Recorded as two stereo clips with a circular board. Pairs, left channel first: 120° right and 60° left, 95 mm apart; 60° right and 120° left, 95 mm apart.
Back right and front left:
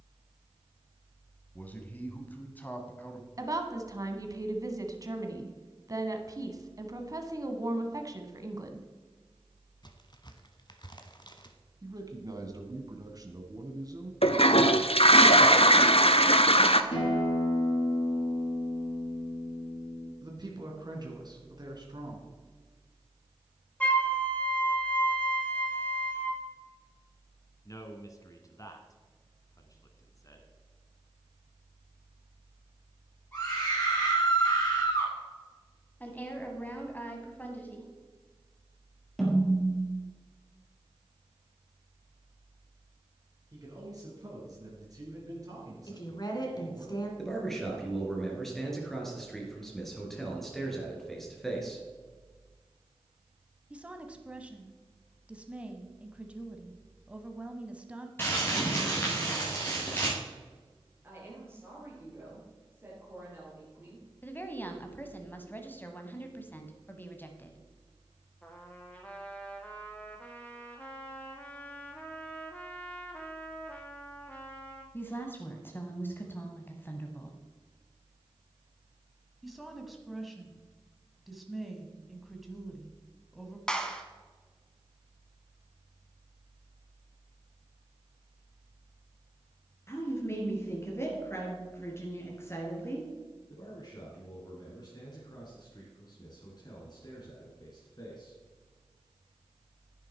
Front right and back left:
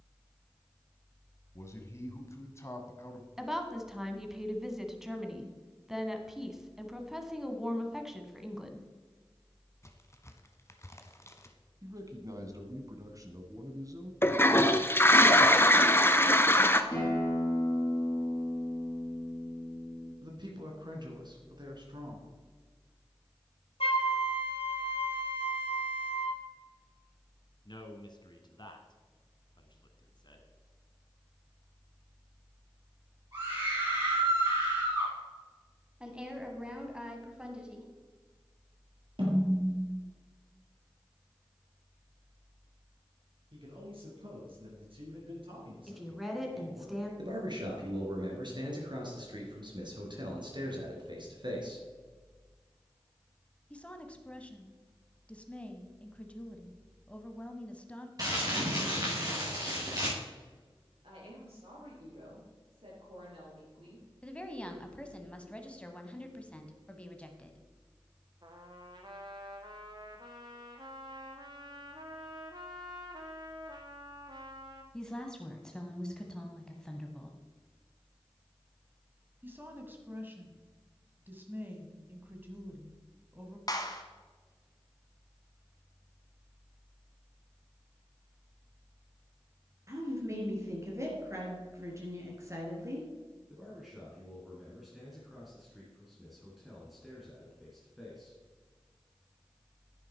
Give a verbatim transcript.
Was it he who drew Top out of About this time he paid a visit to Germany, then at peace and professing a warm affection for England. He recognized a reproduction of one of his own. The people are credulous, but they are strong. No mystery to that, Punchlinton said. An air of round-eyed profundity. He could only suppose that the two had been talking to someone. If you read it and stand... The barbershop, you will remember, stands across the street from Smith's Hotel and stares at it face to face. He saw an expression, dismay, incredulity, overwhelming astonishment. I am sorry, Udo, said Coronel meekly. For the very young, a person must register one hundred percent or be rejected. These last words fell on Mousqueton like a thunderbolt. He saw an expression, dismay, incredulity, over... Now you've made me think of it, cried Virginia excitedly. The barbershop, you will remember, stands across the street from Smith's Hotel and stares at it face to face.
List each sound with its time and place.
1.6 s a man speaking: 70° right, 1.5 m
3.4 s a woman speaking: 40° left, 1.2 m
9.8 s a crack: 110° right, 1.0 m
11.8 s a man speaking: 90° left, 1.3 m
14.2 s a toilet flushing: 125° right, 0.6 m
16.9 s a guitar: 120° right, 5.5 m
20.2 s a man speaking: 95° left, 2.5 m
23.8 s a flute: 45° right, 1.5 m
27.6 s a man speaking: 80° right, 1.5 m
33.3 s a scream: 170° left, 5.5 m
36.0 s a woman speaking: 170° right, 1.6 m
39.2 s a snare drum: 150° left, 4 m
43.5 s a man speaking: 105° left, 3.5 m
45.9 s a woman speaking: 150° right, 2.5 m
47.2 s a man speaking: 155° left, 3 m
53.7 s a woman speaking: straight ahead, 1.0 m
58.2 s crumpling: 170° left, 5 m
61.0 s a woman speaking: 125° left, 5.5 m
64.2 s a woman speaking: 115° right, 1.1 m
68.4 s a trumpet: 165° left, 1.4 m
74.9 s a woman speaking: 130° right, 1.1 m
79.4 s a woman speaking: 150° left, 1.6 m
83.7 s a clap: 40° right, 1.2 m
89.9 s a woman speaking: straight behind, 3 m
93.5 s a man speaking: 150° right, 2 m